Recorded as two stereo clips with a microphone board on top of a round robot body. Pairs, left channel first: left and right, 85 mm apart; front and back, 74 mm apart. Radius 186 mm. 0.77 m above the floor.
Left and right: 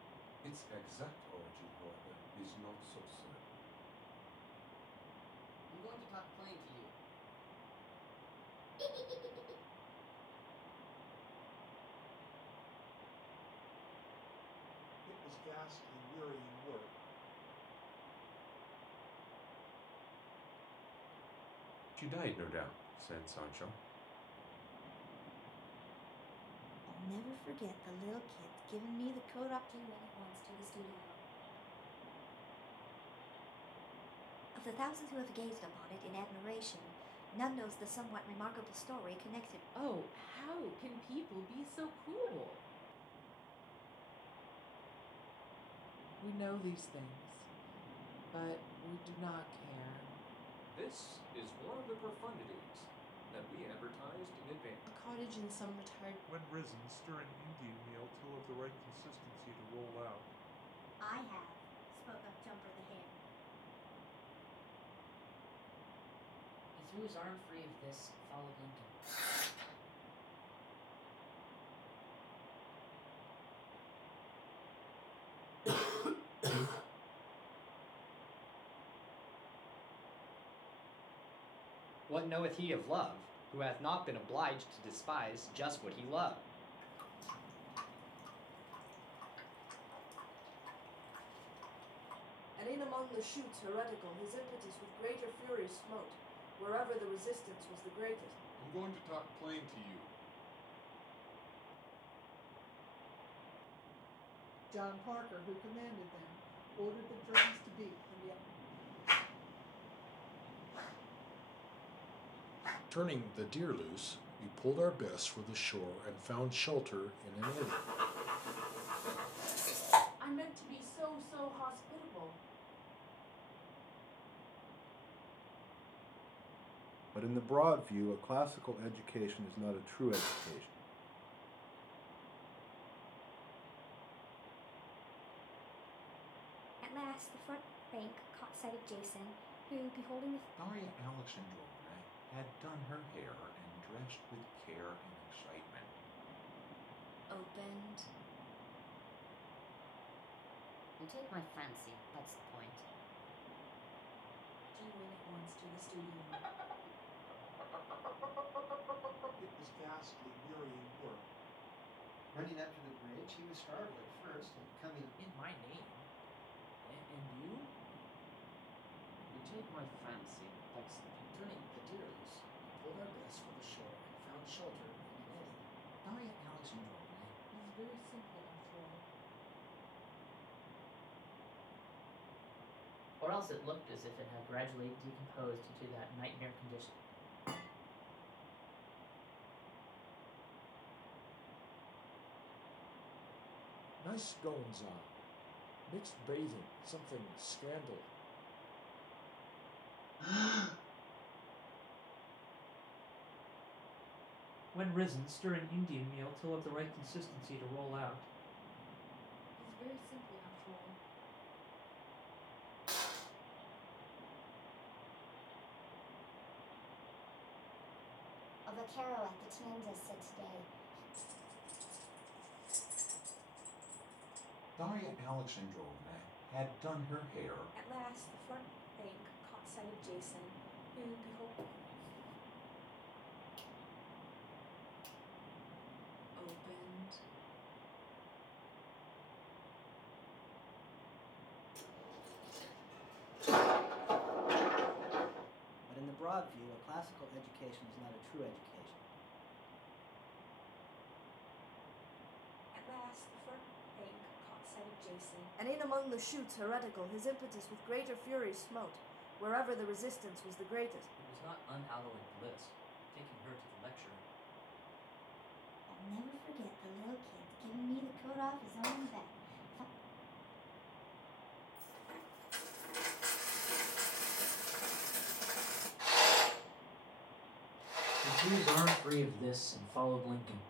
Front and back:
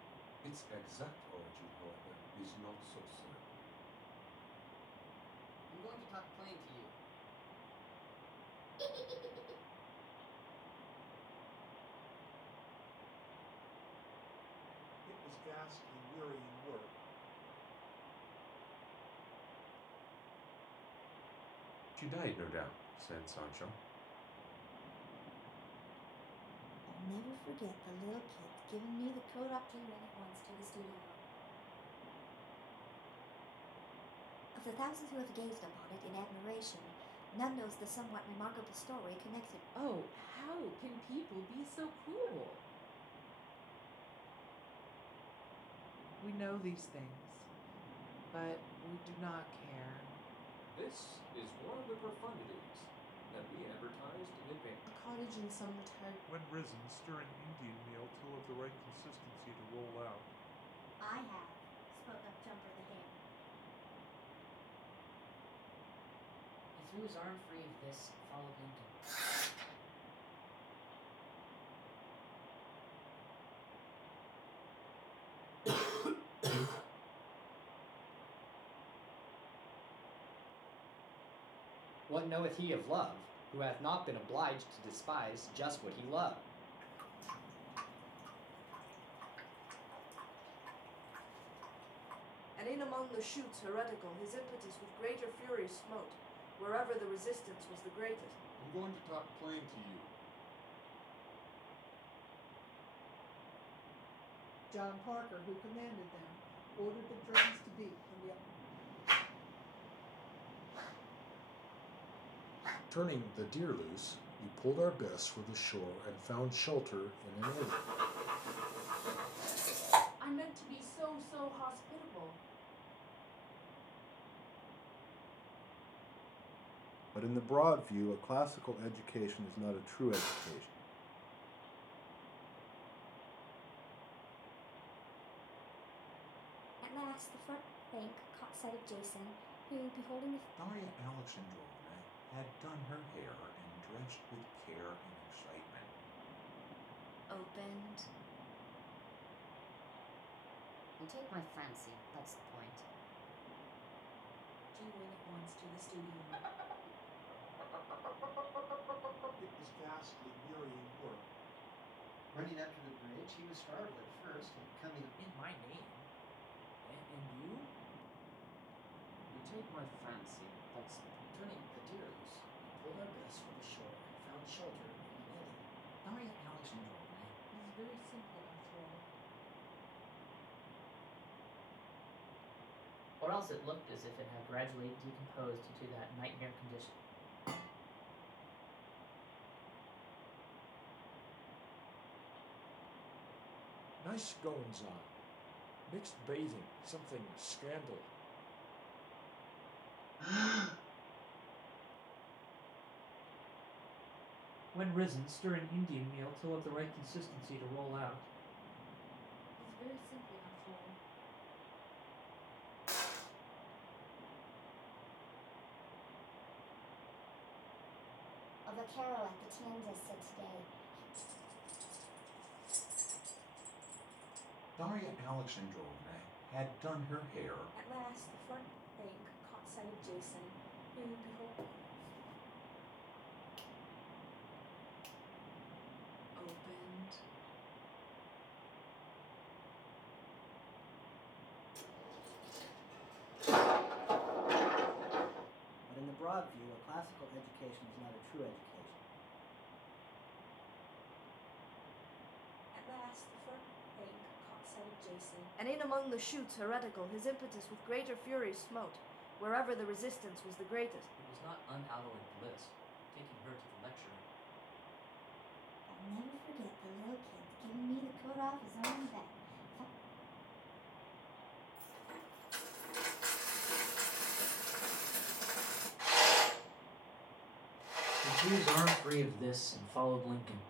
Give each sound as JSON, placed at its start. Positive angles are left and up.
{"t": 0.4, "sound": "a man speaking", "azimuth_deg": -150, "distance_m": 1.7}
{"t": 5.7, "sound": "a man speaking", "azimuth_deg": 85, "distance_m": 1.4}
{"t": 8.8, "sound": "a giggle", "azimuth_deg": -110, "distance_m": 2.0}
{"t": 15.1, "sound": "a man speaking", "azimuth_deg": 130, "distance_m": 0.8}
{"t": 22.0, "sound": "a man speaking", "azimuth_deg": 35, "distance_m": 0.6}
{"t": 26.9, "sound": "a woman speaking", "azimuth_deg": 5, "distance_m": 0.6}
{"t": 29.7, "sound": "a woman speaking", "azimuth_deg": -120, "distance_m": 1.9}
{"t": 34.5, "sound": "a woman speaking", "azimuth_deg": 10, "distance_m": 0.7}
{"t": 39.8, "sound": "a woman speaking", "azimuth_deg": -160, "distance_m": 0.6}
{"t": 46.2, "sound": "a woman speaking", "azimuth_deg": 75, "distance_m": 0.5}
{"t": 50.6, "sound": "a man speaking", "azimuth_deg": -5, "distance_m": 1.1}
{"t": 54.9, "sound": "a woman speaking", "azimuth_deg": 10, "distance_m": 0.8}
{"t": 56.3, "sound": "a man speaking", "azimuth_deg": -45, "distance_m": 0.5}
{"t": 61.0, "sound": "a woman speaking", "azimuth_deg": -175, "distance_m": 2.0}
{"t": 66.8, "sound": "a man speaking", "azimuth_deg": -170, "distance_m": 2.0}
{"t": 69.0, "sound": "tearing paper", "azimuth_deg": 95, "distance_m": 1.5}
{"t": 75.7, "sound": "a cough", "azimuth_deg": -145, "distance_m": 1.5}
{"t": 82.1, "sound": "a man speaking", "azimuth_deg": -170, "distance_m": 0.7}
{"t": 86.8, "sound": "a running tap", "azimuth_deg": 115, "distance_m": 0.7}
{"t": 92.6, "sound": "a woman speaking", "azimuth_deg": -80, "distance_m": 1.1}
{"t": 98.6, "sound": "a man speaking", "azimuth_deg": -175, "distance_m": 1.2}
{"t": 104.7, "sound": "a woman speaking", "azimuth_deg": -45, "distance_m": 0.6}
{"t": 107.3, "sound": "a whoosh", "azimuth_deg": 145, "distance_m": 0.5}
{"t": 112.9, "sound": "a man speaking", "azimuth_deg": -5, "distance_m": 0.6}
{"t": 117.4, "sound": "breathing", "azimuth_deg": 155, "distance_m": 0.7}
{"t": 120.2, "sound": "a woman speaking", "azimuth_deg": -160, "distance_m": 1.9}
{"t": 127.2, "sound": "a man speaking", "azimuth_deg": -35, "distance_m": 0.5}
{"t": 130.1, "sound": "a gunshot", "azimuth_deg": 100, "distance_m": 1.4}
{"t": 136.8, "sound": "a woman speaking", "azimuth_deg": -10, "distance_m": 0.7}
{"t": 140.6, "sound": "a man speaking", "azimuth_deg": 20, "distance_m": 0.8}
{"t": 147.3, "sound": "a woman speaking", "azimuth_deg": -75, "distance_m": 0.8}
{"t": 151.0, "sound": "a woman speaking", "azimuth_deg": 160, "distance_m": 0.7}
{"t": 154.7, "sound": "a woman speaking", "azimuth_deg": -130, "distance_m": 1.5}
{"t": 156.3, "sound": "laughter", "azimuth_deg": -165, "distance_m": 2.0}
{"t": 159.4, "sound": "a man speaking", "azimuth_deg": -170, "distance_m": 2.0}
{"t": 162.3, "sound": "a man speaking", "azimuth_deg": -160, "distance_m": 1.7}
{"t": 165.2, "sound": "a man speaking", "azimuth_deg": 35, "distance_m": 0.8}
{"t": 169.3, "sound": "a woman speaking", "azimuth_deg": -165, "distance_m": 1.1}
{"t": 171.3, "sound": "a man speaking", "azimuth_deg": -175, "distance_m": 2.0}
{"t": 176.0, "sound": "a man speaking", "azimuth_deg": -70, "distance_m": 1.2}
{"t": 177.5, "sound": "a woman speaking", "azimuth_deg": -110, "distance_m": 1.8}
{"t": 183.2, "sound": "a man speaking", "azimuth_deg": -140, "distance_m": 1.7}
{"t": 187.5, "sound": "a thud", "azimuth_deg": -155, "distance_m": 0.6}
{"t": 194.0, "sound": "a man speaking", "azimuth_deg": 100, "distance_m": 0.6}
{"t": 200.2, "sound": "a gasp", "azimuth_deg": 80, "distance_m": 0.7}
{"t": 204.7, "sound": "a man speaking", "azimuth_deg": -175, "distance_m": 0.7}
{"t": 209.6, "sound": "a woman speaking", "azimuth_deg": -5, "distance_m": 1.3}
{"t": 212.9, "sound": "a gunshot", "azimuth_deg": -55, "distance_m": 0.7}
{"t": 218.7, "sound": "a woman speaking", "azimuth_deg": -175, "distance_m": 1.3}
{"t": 221.1, "sound": "keys jangling", "azimuth_deg": -160, "distance_m": 1.5}
{"t": 224.8, "sound": "a man speaking", "azimuth_deg": -115, "distance_m": 1.4}
{"t": 227.8, "sound": "a woman speaking", "azimuth_deg": 180, "distance_m": 1.6}
{"t": 231.6, "sound": "a finger snap", "azimuth_deg": -100, "distance_m": 1.1}
{"t": 236.3, "sound": "a woman speaking", "azimuth_deg": -105, "distance_m": 2.0}
{"t": 241.8, "sound": "a dropped coin", "azimuth_deg": -135, "distance_m": 1.7}
{"t": 245.9, "sound": "a man speaking", "azimuth_deg": 0, "distance_m": 1.0}
{"t": 252.7, "sound": "a woman speaking", "azimuth_deg": -175, "distance_m": 1.5}
{"t": 255.6, "sound": "a woman speaking", "azimuth_deg": -70, "distance_m": 0.7}
{"t": 261.2, "sound": "a man speaking", "azimuth_deg": -155, "distance_m": 1.8}
{"t": 265.9, "sound": "a woman speaking", "azimuth_deg": -170, "distance_m": 2.0}
{"t": 268.8, "sound": "a crack", "azimuth_deg": -120, "distance_m": 2.0}
{"t": 271.8, "sound": "a dropped coin", "azimuth_deg": -155, "distance_m": 1.7}
{"t": 276.0, "sound": "a rattle", "azimuth_deg": -125, "distance_m": 1.9}
{"t": 278.2, "sound": "a man speaking", "azimuth_deg": -100, "distance_m": 1.6}